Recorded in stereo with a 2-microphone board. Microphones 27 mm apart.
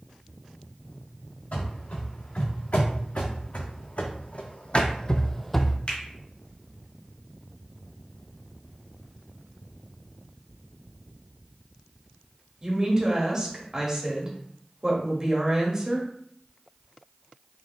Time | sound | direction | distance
1.5 | running footsteps | 80° left | 2 m
5.9 | a finger snap | 45° left (ahead or behind) | 1.3 m
12.6 | a woman speaking | 25° right (ahead or behind) | 1.2 m